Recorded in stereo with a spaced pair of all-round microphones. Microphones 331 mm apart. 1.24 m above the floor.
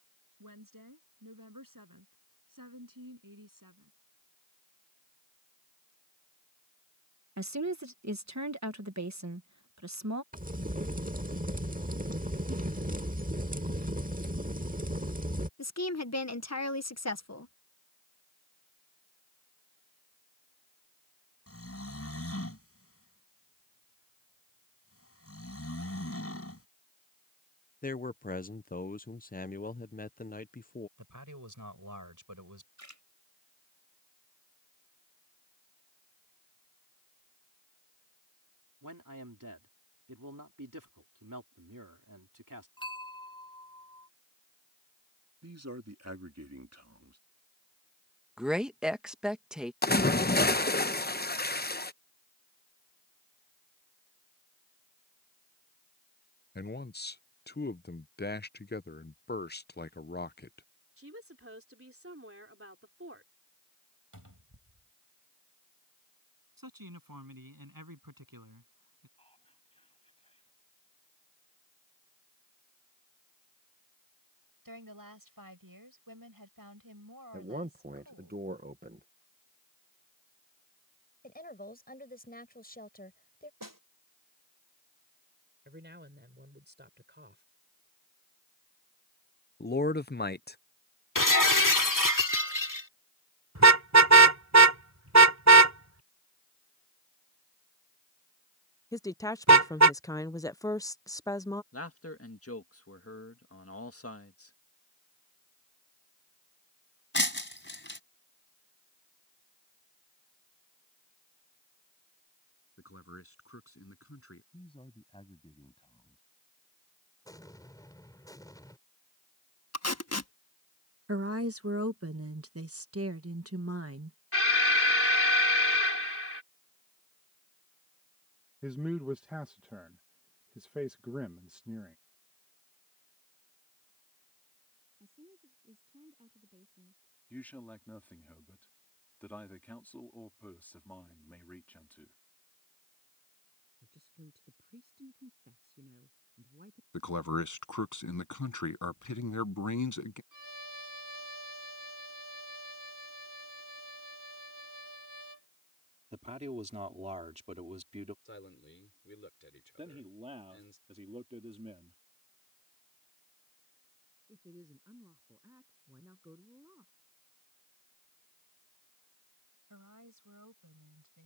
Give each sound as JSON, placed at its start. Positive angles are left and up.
{"t": 0.4, "sound": "a woman speaking", "side_deg": -80}
{"t": 7.4, "sound": "a woman speaking", "side_deg": -55}
{"t": 10.3, "sound": "a crack", "side_deg": -25}
{"t": 15.6, "sound": "a woman speaking", "side_deg": 50}
{"t": 21.5, "sound": "snoring", "side_deg": 45}
{"t": 27.8, "sound": "a man speaking", "side_deg": 25}
{"t": 31.0, "sound": "a man speaking", "side_deg": -65}
{"t": 32.8, "sound": "a splash", "side_deg": -60}
{"t": 38.8, "sound": "a man speaking", "side_deg": -70}
{"t": 42.8, "sound": "a bell", "side_deg": 15}
{"t": 45.4, "sound": "a man speaking", "side_deg": -50}
{"t": 48.4, "sound": "a woman speaking", "side_deg": 0}
{"t": 49.8, "sound": "a splash", "side_deg": 30}
{"t": 56.5, "sound": "a man speaking", "side_deg": 30}
{"t": 61.0, "sound": "a woman speaking", "side_deg": -40}
{"t": 64.1, "sound": "a cupboard door", "side_deg": -75}
{"t": 66.6, "sound": "a man speaking", "side_deg": -85}
{"t": 69.2, "sound": "whispering", "side_deg": 15}
{"t": 74.7, "sound": "a woman speaking", "side_deg": -85}
{"t": 77.3, "sound": "a man speaking", "side_deg": -25}
{"t": 81.2, "sound": "a woman speaking", "side_deg": 25}
{"t": 83.6, "sound": "a snare drum", "side_deg": -70}
{"t": 85.7, "sound": "a man speaking", "side_deg": -30}
{"t": 89.6, "sound": "a man speaking", "side_deg": 30}
{"t": 91.2, "sound": "breaking glass", "side_deg": 70}
{"t": 93.5, "sound": "a car horn", "side_deg": -55}
{"t": 98.9, "sound": "a woman speaking", "side_deg": 10}
{"t": 101.7, "sound": "a man speaking", "side_deg": 45}
{"t": 107.1, "sound": "breaking glass", "side_deg": 35}
{"t": 112.8, "sound": "a man speaking", "side_deg": 40}
{"t": 114.5, "sound": "a man speaking", "side_deg": 15}
{"t": 117.2, "sound": "an explosion", "side_deg": 10}
{"t": 119.7, "sound": "tape being pulled", "side_deg": 50}
{"t": 121.1, "sound": "a woman speaking", "side_deg": -45}
{"t": 124.3, "sound": "an alarm", "side_deg": 40}
{"t": 128.6, "sound": "a man speaking", "side_deg": -5}
{"t": 135.0, "sound": "a woman speaking", "side_deg": -15}
{"t": 137.3, "sound": "a man speaking", "side_deg": 5}
{"t": 143.8, "sound": "a woman speaking", "side_deg": -30}
{"t": 146.9, "sound": "a man speaking", "side_deg": 60}
{"t": 150.3, "sound": "a violin", "side_deg": -70}
{"t": 156.1, "sound": "a man speaking", "side_deg": -20}
{"t": 158.2, "sound": "a man speaking", "side_deg": 35}
{"t": 159.8, "sound": "a man speaking", "side_deg": -20}
{"t": 164.3, "sound": "a woman speaking", "side_deg": -10}
{"t": 169.7, "sound": "a woman speaking", "side_deg": -65}